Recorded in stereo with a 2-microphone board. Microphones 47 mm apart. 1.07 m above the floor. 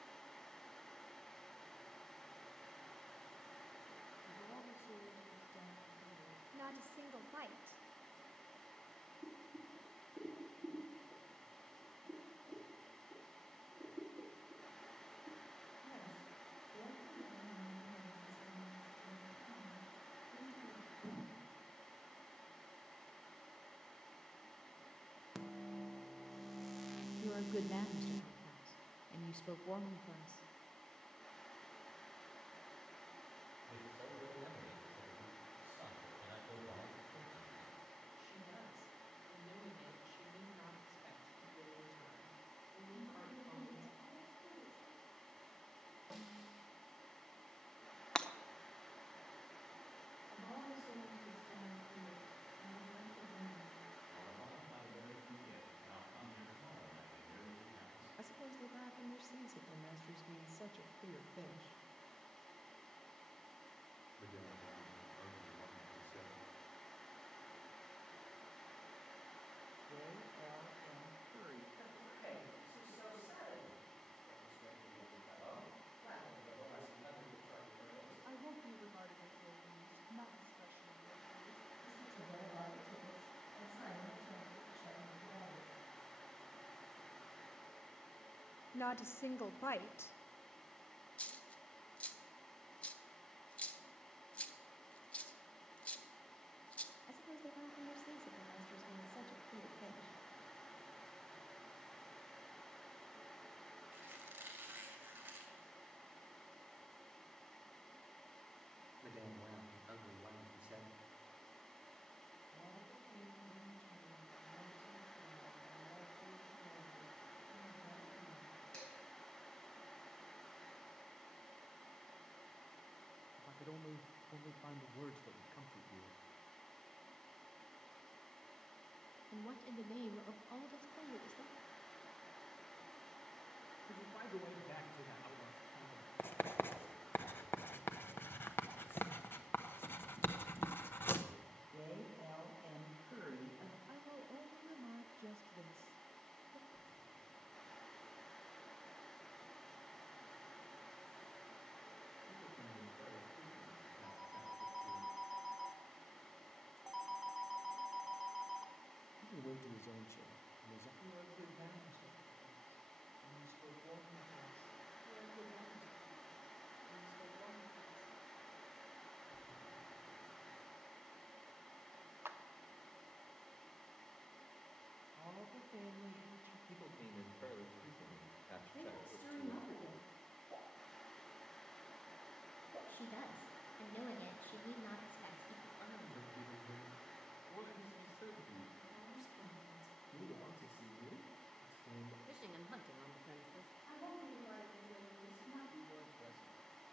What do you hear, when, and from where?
4.3 s a woman speaking: 65° left (ahead or behind), 1.5 m
6.5 s a woman speaking: 50° right (ahead or behind), 0.7 m
9.2 s boiling: 40° right (ahead or behind), 2.5 m
15.8 s a woman speaking: 75° left (ahead or behind), 2.5 m
21.0 s a thud: 40° right (ahead or behind), 6.5 m
25.4 s a microwave: centre (ahead or behind), 0.6 m
27.2 s a woman speaking: 25° left (ahead or behind), 0.7 m
33.7 s a man speaking: 40° right (ahead or behind), 5.5 m
38.2 s a woman speaking: 5° right (ahead or behind), 3 m
42.9 s a woman speaking: centre (ahead or behind), 5.5 m
46.1 s a snare drum: centre (ahead or behind), 0.9 m
48.1 s breaking glass: 15° left (ahead or behind), 0.6 m
50.3 s a woman speaking: centre (ahead or behind), 3 m
54.1 s a man speaking: 15° right (ahead or behind), 3.5 m
58.2 s a woman speaking: centre (ahead or behind), 1.2 m
64.2 s a man speaking: 40° left (ahead or behind), 2.5 m
69.9 s a woman speaking: 45° right (ahead or behind), 0.9 m
71.8 s a man speaking: 35° left (ahead or behind), 6.5 m
78.2 s a woman speaking: 45° right (ahead or behind), 1.6 m
81.8 s a woman speaking: 5° left (ahead or behind), 8 m
88.7 s a woman speaking: 65° left (ahead or behind), 0.6 m
91.2 s a dropped coin: 25° left (ahead or behind), 0.6 m
97.1 s a woman speaking: 15° left (ahead or behind), 1.5 m
103.9 s a squeak: 45° right (ahead or behind), 2 m
109.0 s a man speaking: 25° right (ahead or behind), 2 m
112.5 s a woman speaking: 25° left (ahead or behind), 5 m
118.7 s dishes clattering: 20° left (ahead or behind), 5.5 m
123.4 s a man speaking: 25° left (ahead or behind), 0.6 m
129.3 s a woman speaking: 25° left (ahead or behind), 1.1 m
133.9 s a man speaking: 50° left (ahead or behind), 1.8 m
136.2 s writing: 50° left (ahead or behind), 0.7 m
141.7 s a woman speaking: 30° right (ahead or behind), 1.9 m
143.9 s a woman speaking: 65° right (ahead or behind), 0.7 m
146.7 s a splash: 20° left (ahead or behind), 4 m
152.3 s a man speaking: 55° left (ahead or behind), 2 m
154.0 s a phone ringing: 5° right (ahead or behind), 0.8 m
159.2 s a man speaking: 70° left (ahead or behind), 0.8 m
161.0 s a woman speaking: 65° right (ahead or behind), 1.9 m
165.1 s a woman speaking: 30° right (ahead or behind), 1.8 m
169.3 s a splash: 70° left (ahead or behind), 3.5 m
172.2 s a clap: 55° right (ahead or behind), 0.8 m
175.1 s a woman speaking: 40° right (ahead or behind), 1.4 m
176.7 s a man speaking: 35° left (ahead or behind), 1.4 m
178.7 s a woman speaking: 35° left (ahead or behind), 1.9 m
180.5 s a pop: 15° left (ahead or behind), 8 m
182.9 s a woman speaking: 40° left (ahead or behind), 1.5 m
185.8 s a man speaking: 60° left (ahead or behind), 2 m
188.8 s a woman speaking: 10° right (ahead or behind), 3.5 m
190.1 s a man speaking: 65° left (ahead or behind), 1.4 m
192.3 s a woman speaking: 15° right (ahead or behind), 0.7 m
193.9 s a woman speaking: 35° left (ahead or behind), 4.5 m
195.7 s a man speaking: 5° left (ahead or behind), 1.5 m